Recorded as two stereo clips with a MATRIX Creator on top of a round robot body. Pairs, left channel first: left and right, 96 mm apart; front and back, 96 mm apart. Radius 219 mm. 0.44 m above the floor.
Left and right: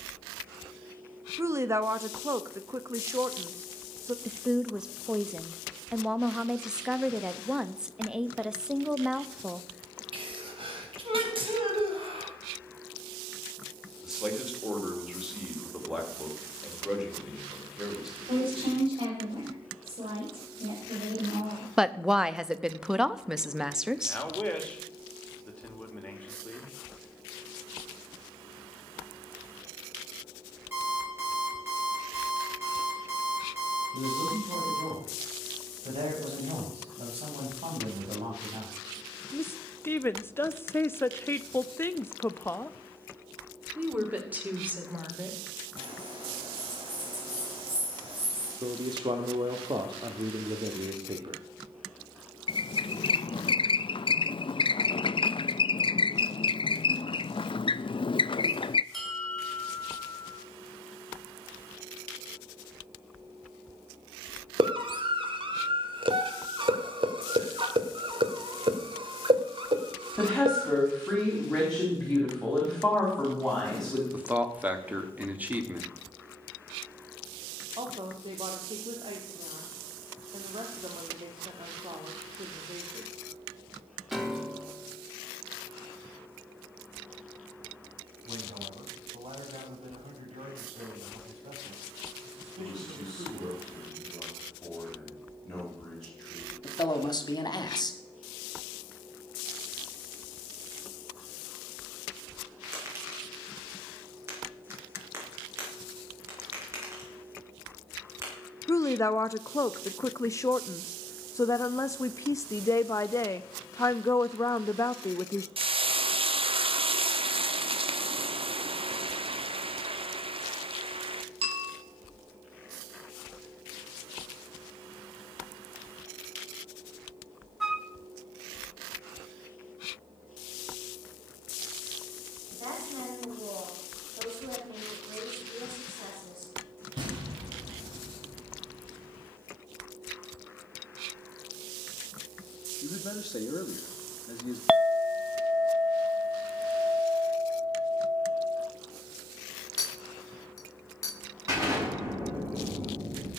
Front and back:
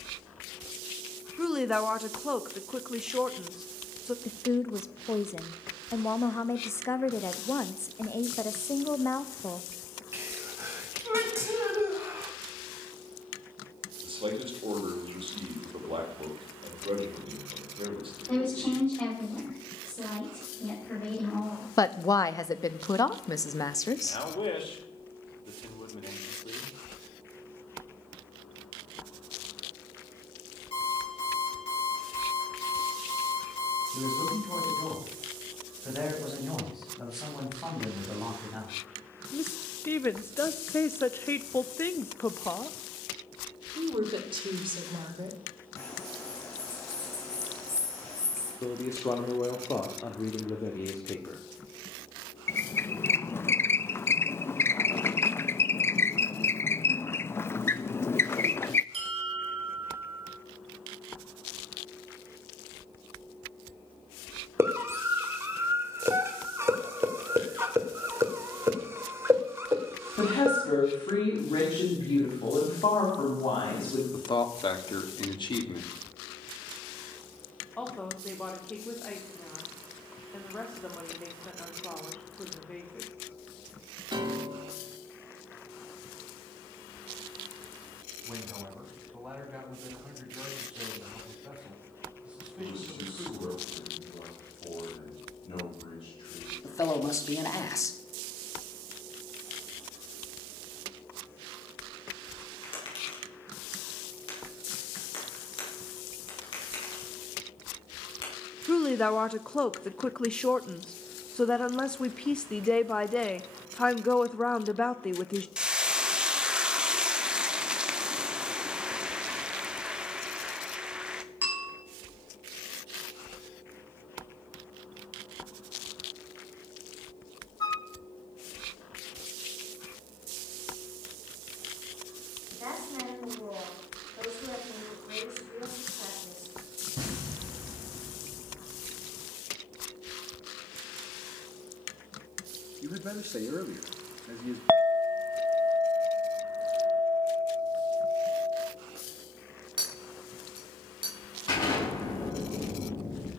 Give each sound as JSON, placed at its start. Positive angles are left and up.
{"t": 1.4, "sound": "a woman speaking", "azimuth_deg": -100, "distance_m": 1.1}
{"t": 4.2, "sound": "a woman speaking", "azimuth_deg": -15, "distance_m": 1.0}
{"t": 10.1, "sound": "a sneeze", "azimuth_deg": -115, "distance_m": 4.0}
{"t": 14.0, "sound": "a man speaking", "azimuth_deg": -175, "distance_m": 3.5}
{"t": 18.3, "sound": "a woman speaking", "azimuth_deg": -70, "distance_m": 4.0}
{"t": 21.8, "sound": "a woman speaking", "azimuth_deg": -10, "distance_m": 1.0}
{"t": 24.0, "sound": "a man speaking", "azimuth_deg": 15, "distance_m": 3.0}
{"t": 30.7, "sound": "an alarm clock", "azimuth_deg": -25, "distance_m": 8.5}
{"t": 33.9, "sound": "a man speaking", "azimuth_deg": -95, "distance_m": 4.5}
{"t": 39.3, "sound": "a woman speaking", "azimuth_deg": 45, "distance_m": 0.9}
{"t": 43.8, "sound": "a woman speaking", "azimuth_deg": -165, "distance_m": 3.0}
{"t": 45.8, "sound": "a bird", "azimuth_deg": -65, "distance_m": 4.5}
{"t": 48.6, "sound": "a man speaking", "azimuth_deg": -55, "distance_m": 1.7}
{"t": 52.5, "sound": "a squeak", "azimuth_deg": 65, "distance_m": 0.5}
{"t": 58.9, "sound": "a bell", "azimuth_deg": 175, "distance_m": 2.5}
{"t": 64.6, "sound": "a scream", "azimuth_deg": -120, "distance_m": 2.5}
{"t": 70.2, "sound": "a woman speaking", "azimuth_deg": 5, "distance_m": 4.0}
{"t": 74.1, "sound": "a man speaking", "azimuth_deg": -20, "distance_m": 2.0}
{"t": 77.8, "sound": "a woman speaking", "azimuth_deg": -75, "distance_m": 1.8}
{"t": 84.1, "sound": "a piano", "azimuth_deg": 180, "distance_m": 2.0}
{"t": 88.2, "sound": "a man speaking", "azimuth_deg": -100, "distance_m": 4.5}
{"t": 92.6, "sound": "a man speaking", "azimuth_deg": 5, "distance_m": 4.5}
{"t": 96.6, "sound": "a man speaking", "azimuth_deg": 50, "distance_m": 2.0}
{"t": 102.6, "sound": "tapping", "azimuth_deg": -30, "distance_m": 5.0}
{"t": 108.7, "sound": "a woman speaking", "azimuth_deg": 75, "distance_m": 0.7}
{"t": 115.6, "sound": "frying", "azimuth_deg": -100, "distance_m": 1.0}
{"t": 121.4, "sound": "a bell", "azimuth_deg": -110, "distance_m": 3.5}
{"t": 127.6, "sound": "a flute", "azimuth_deg": -5, "distance_m": 1.3}
{"t": 132.5, "sound": "a woman speaking", "azimuth_deg": -125, "distance_m": 6.5}
{"t": 137.0, "sound": "an explosion", "azimuth_deg": -135, "distance_m": 3.5}
{"t": 142.8, "sound": "a man speaking", "azimuth_deg": 125, "distance_m": 1.3}
{"t": 144.7, "sound": "a clink", "azimuth_deg": -160, "distance_m": 0.7}
{"t": 149.8, "sound": "a clink", "azimuth_deg": 145, "distance_m": 1.4}
{"t": 151.5, "sound": "an explosion", "azimuth_deg": -35, "distance_m": 8.5}